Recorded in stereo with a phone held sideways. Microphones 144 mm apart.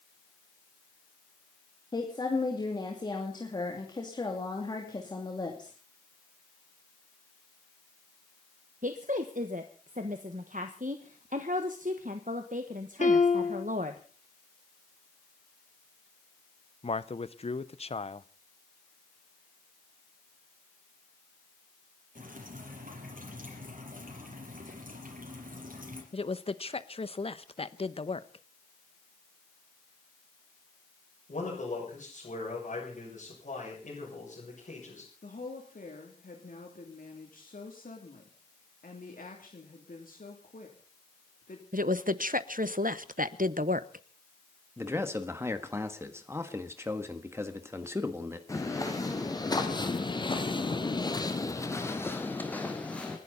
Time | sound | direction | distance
1.9 | a woman speaking | 30° left (ahead or behind) | 2.5 m
8.8 | a woman speaking | 65° right (ahead or behind) | 1.3 m
13.0 | a piano | 55° left (ahead or behind) | 1.7 m
16.8 | a man speaking | 45° left (ahead or behind) | 0.8 m
22.1 | dripping | 75° right (ahead or behind) | 5 m
26.1 | a woman speaking | 40° left (ahead or behind) | 0.9 m
31.3 | a man speaking | 65° left (ahead or behind) | 7 m
35.2 | a woman speaking | 75° left (ahead or behind) | 3 m
41.7 | a woman speaking | 75° right (ahead or behind) | 0.9 m
44.8 | a man speaking | 20° right (ahead or behind) | 1.5 m
48.5 | footsteps | 20° left (ahead or behind) | 3 m